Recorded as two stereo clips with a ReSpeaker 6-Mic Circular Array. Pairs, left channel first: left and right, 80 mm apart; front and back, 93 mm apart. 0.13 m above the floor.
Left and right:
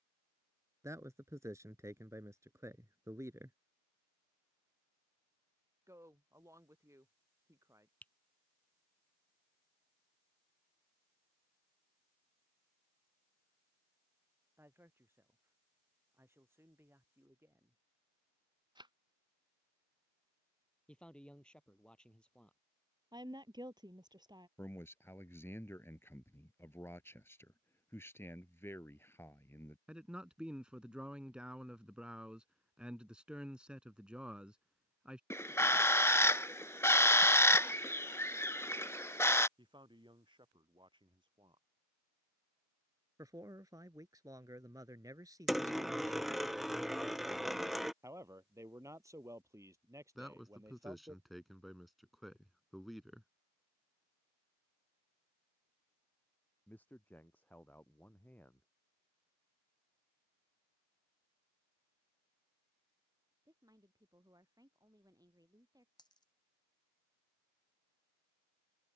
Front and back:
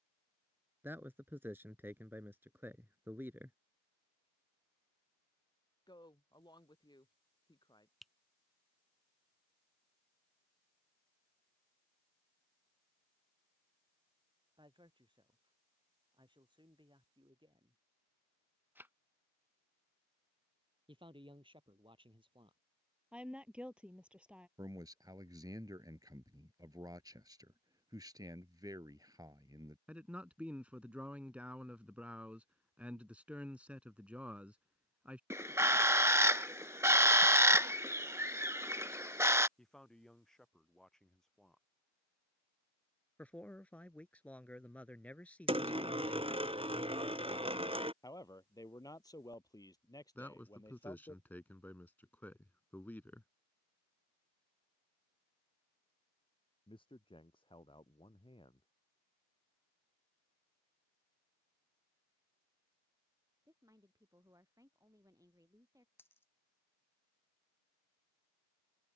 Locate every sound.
0.8 s a man speaking: 120° right
5.9 s a woman speaking: 40° right
8.0 s a finger snap: 90° left
14.6 s a man speaking: 150° right
18.8 s a thud: 110° right
20.9 s a man speaking: 165° left
23.1 s a woman speaking: 105° right
24.6 s a man speaking: 145° left
29.9 s a man speaking: 140° right
35.3 s a bird: 130° left
39.6 s a man speaking: 85° right
43.2 s a man speaking: 70° right
45.5 s a dropped coin: 175° right
48.0 s a man speaking: 45° right
50.1 s a man speaking: straight ahead
56.7 s a man speaking: 20° left
63.5 s a woman speaking: 130° right
66.0 s a dropped coin: 65° left